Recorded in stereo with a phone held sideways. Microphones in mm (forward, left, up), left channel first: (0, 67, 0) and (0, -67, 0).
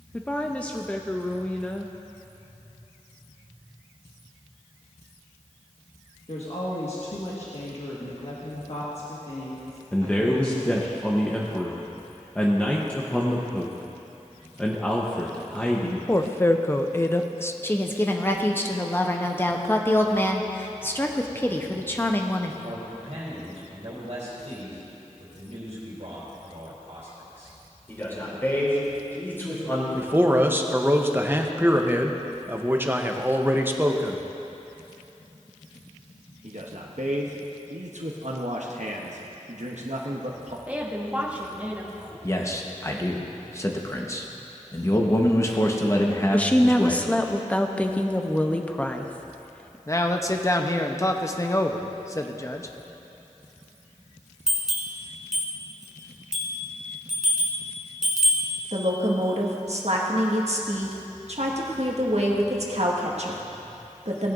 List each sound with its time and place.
0.1 s a woman speaking: 10° left (ahead or behind), 0.5 m
6.3 s a woman speaking: 55° left (ahead or behind), 1.5 m
9.9 s a man speaking: 10° left (ahead or behind), 0.8 m
16.1 s a woman speaking: 20° left (ahead or behind), 0.5 m
17.6 s a woman speaking: 15° left (ahead or behind), 0.8 m
22.6 s a man speaking: 55° right (ahead or behind), 3.5 m
27.9 s a man speaking: 15° left (ahead or behind), 3 m
29.9 s a man speaking: 15° right (ahead or behind), 0.8 m
36.4 s a man speaking: 70° right (ahead or behind), 0.8 m
40.7 s a woman speaking: 10° right (ahead or behind), 1.4 m
42.2 s a man speaking: 25° left (ahead or behind), 0.9 m
46.3 s a woman speaking: 10° left (ahead or behind), 0.7 m
49.9 s a man speaking: 25° left (ahead or behind), 0.7 m
54.5 s a bell: 5° right (ahead or behind), 2 m
58.7 s a woman speaking: 60° right (ahead or behind), 1.4 m